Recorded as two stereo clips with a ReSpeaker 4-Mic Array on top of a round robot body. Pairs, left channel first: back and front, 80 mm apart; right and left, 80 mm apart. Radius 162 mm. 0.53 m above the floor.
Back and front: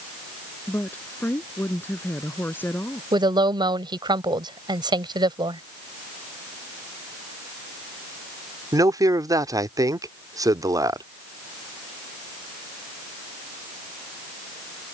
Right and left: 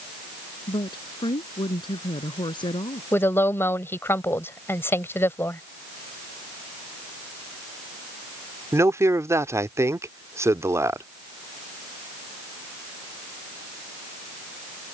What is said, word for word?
But Frank wouldn't have had a horse at all. With a low moan, he crumpled and sank to the floor. No fear of that, I think, said the lad.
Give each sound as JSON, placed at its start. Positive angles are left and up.
{"t": 0.7, "sound": "a woman speaking", "azimuth_deg": -115}
{"t": 3.1, "sound": "a woman speaking", "azimuth_deg": -25}
{"t": 8.7, "sound": "a man speaking", "azimuth_deg": 40}